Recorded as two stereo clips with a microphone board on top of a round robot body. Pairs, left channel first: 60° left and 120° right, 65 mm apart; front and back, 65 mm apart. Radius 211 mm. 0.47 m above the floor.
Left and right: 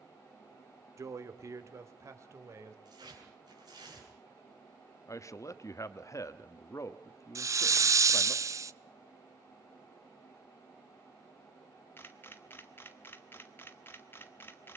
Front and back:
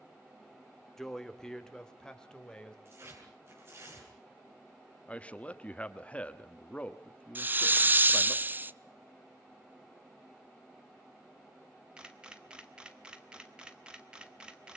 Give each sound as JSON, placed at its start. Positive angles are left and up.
{"t": 1.0, "sound": "a man speaking", "azimuth_deg": -85, "distance_m": 1.5}
{"t": 2.9, "sound": "tearing paper", "azimuth_deg": -130, "distance_m": 8.0}
{"t": 5.1, "sound": "a man speaking", "azimuth_deg": 65, "distance_m": 1.5}
{"t": 7.3, "sound": "a hiss", "azimuth_deg": -130, "distance_m": 0.8}
{"t": 12.0, "sound": "a camera shutter", "azimuth_deg": 110, "distance_m": 2.0}